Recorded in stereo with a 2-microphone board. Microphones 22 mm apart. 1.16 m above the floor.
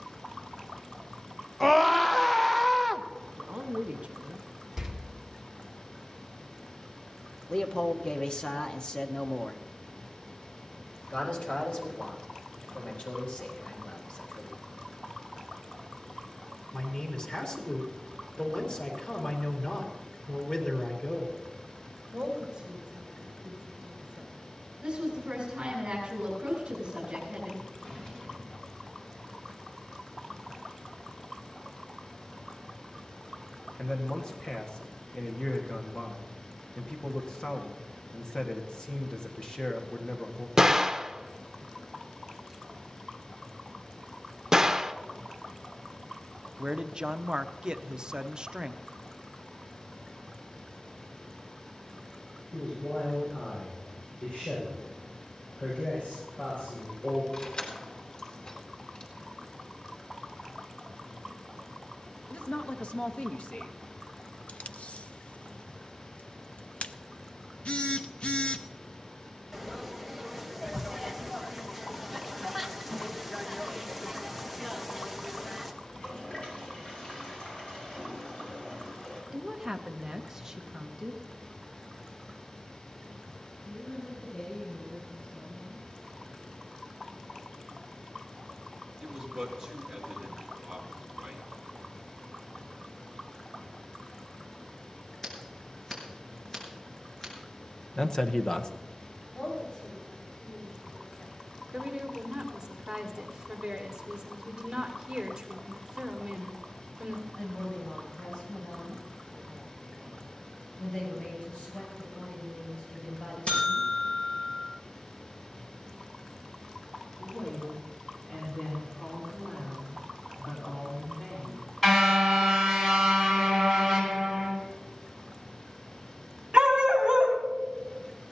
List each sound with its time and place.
1.6 s a scream: 5° left (ahead or behind), 0.8 m
3.4 s a woman speaking: 80° right, 1.4 m
4.8 s a door slam: 15° right (ahead or behind), 1.9 m
7.5 s a man speaking: 45° left (ahead or behind), 1.0 m
11.1 s a man speaking: 75° left (ahead or behind), 3.5 m
16.7 s a man speaking: 55° left (ahead or behind), 3.5 m
22.1 s a woman speaking: 40° right (ahead or behind), 5.5 m
24.8 s a woman speaking: 50° right (ahead or behind), 4 m
27.6 s a drawer: 40° left (ahead or behind), 5 m
33.8 s a man speaking: 35° left (ahead or behind), 1.6 m
40.6 s a gunshot: 20° right (ahead or behind), 0.8 m
46.6 s a man speaking: 40° right (ahead or behind), 0.6 m
52.5 s a man speaking: 60° left (ahead or behind), 6 m
57.3 s keys jangling: 55° left (ahead or behind), 3.5 m
62.3 s a woman speaking: 65° left (ahead or behind), 0.9 m
64.5 s tape being pulled: 70° left (ahead or behind), 0.6 m
67.7 s a phone buzzing: 60° left (ahead or behind), 0.8 m
69.5 s frying: centre (ahead or behind), 1.2 m
75.8 s a toilet flushing: 45° left (ahead or behind), 5 m
79.3 s a woman speaking: 20° right (ahead or behind), 1.3 m
83.7 s a woman speaking: 45° left (ahead or behind), 6 m
89.0 s a man speaking: 10° right (ahead or behind), 4 m
95.2 s scissors: 10° left (ahead or behind), 5 m
98.0 s a man speaking: 30° left (ahead or behind), 0.9 m
99.3 s a woman speaking: 70° left (ahead or behind), 7.5 m
101.7 s a woman speaking: 35° right (ahead or behind), 3 m
107.4 s a woman speaking: 65° left (ahead or behind), 8 m
113.5 s a buzzer: 60° left (ahead or behind), 4.5 m
117.2 s a woman speaking: 80° left, 4 m
121.8 s a car horn: 5° left (ahead or behind), 6 m
126.5 s a dog barking: 40° right (ahead or behind), 3.5 m